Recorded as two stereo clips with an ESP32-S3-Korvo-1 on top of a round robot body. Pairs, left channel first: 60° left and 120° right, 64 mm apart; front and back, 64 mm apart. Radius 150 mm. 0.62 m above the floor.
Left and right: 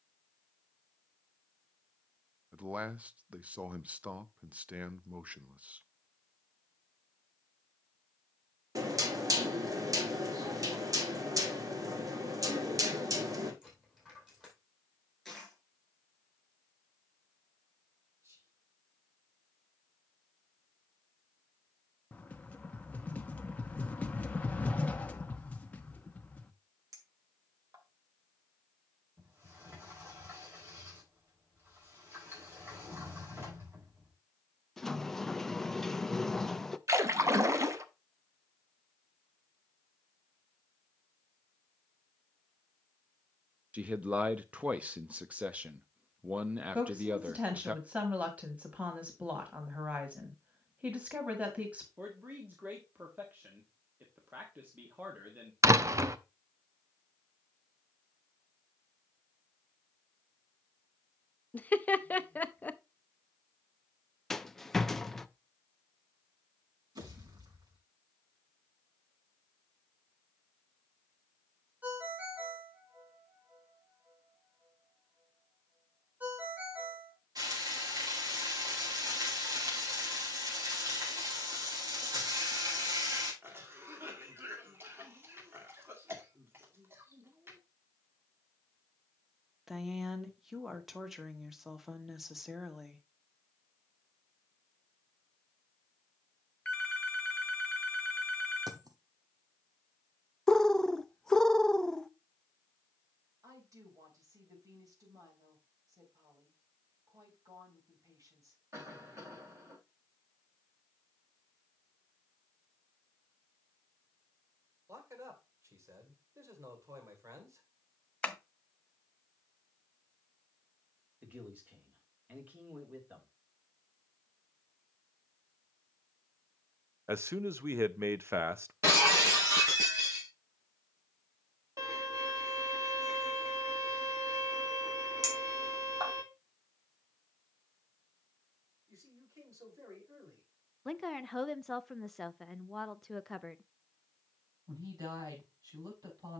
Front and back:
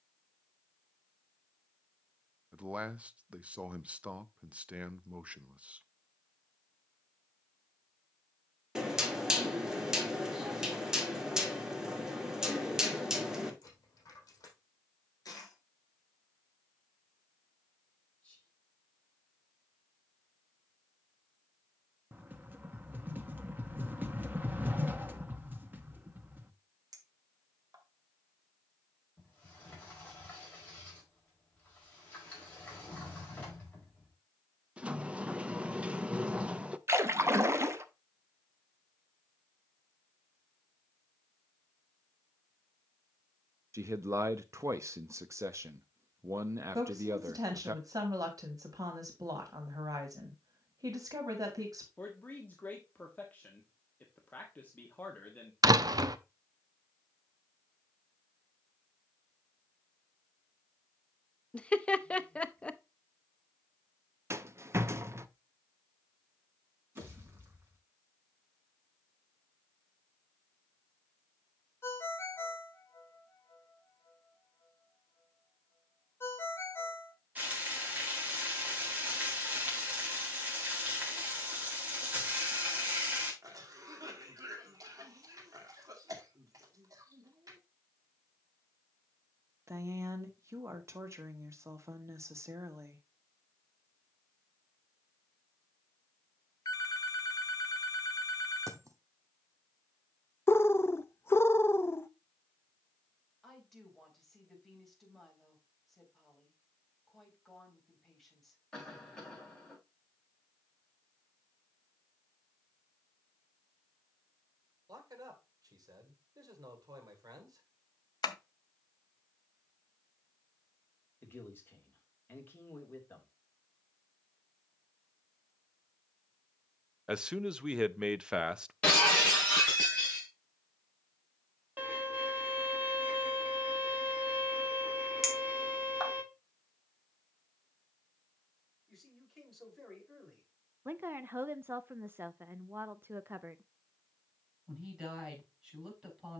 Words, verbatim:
At last they saw him stop and stand motionless. She had lied twice in succession, one after Focusing the other. His attention with some reluctance upon this blot on the horizon, he discovered that the exp- For it breeds great perfection, if the practice be harder than... Diane, you are torturing yourself unnecessarily. I do want to see the Venus de Milo, said Polly, quite gone with impatience. Lock it up, she said. This is no toy, my friends. The Gillies came, and the king went with them. As soon as we had made fast, you see, you came so very early. Blinkiron hove himself from the sofa and waddled to a cupboard. When he died, she looked upon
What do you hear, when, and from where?
2.5 s a man speaking: 145° right, 0.6 m
8.8 s knocking: 100° right, 2 m
13.6 s a dropped coin: 35° right, 3.5 m
15.2 s a dropped coin: 30° right, 5 m
18.2 s whispering: 70° right, 4 m
22.1 s a rattle: 125° left, 1.1 m
26.9 s a clink: 155° right, 1.9 m
29.2 s a sliding door: 70° right, 4.5 m
34.8 s a sliding door: 135° left, 0.8 m
36.9 s a splash: 145° right, 1.0 m
43.7 s a man speaking: straight behind, 0.7 m
46.8 s a woman speaking: 175° left, 2 m
52.0 s a man speaking: 65° right, 1.6 m
55.6 s a door slam: 160° right, 0.6 m
61.5 s laughter: 45° left, 0.9 m
64.3 s a rattle: 145° left, 0.7 m
67.0 s a pop: 125° right, 4 m
71.8 s a ringtone: 55° right, 1.6 m
77.3 s frying: 115° right, 3.5 m
83.4 s a cough: 170° right, 2 m
89.7 s a woman speaking: 155° left, 1.6 m
96.7 s a phone ringing: 15° right, 1.2 m
98.7 s a dropped coin: 140° right, 0.9 m
100.5 s a bird: 15° right, 0.7 m
103.4 s a woman speaking: 85° right, 3.5 m
108.7 s a cough: 80° right, 5 m
114.9 s a man speaking: 160° right, 2.5 m
118.2 s tapping: 10° right, 0.6 m
121.2 s a man speaking: 55° right, 2.5 m
127.1 s a man speaking: 110° right, 0.6 m
128.8 s breaking glass: 75° right, 4 m
131.8 s a violin: 120° right, 2 m
135.2 s a clink: 95° right, 2.5 m
138.9 s a man speaking: 85° right, 4 m
140.8 s a woman speaking: 145° left, 0.6 m
144.7 s a woman speaking: 105° right, 5 m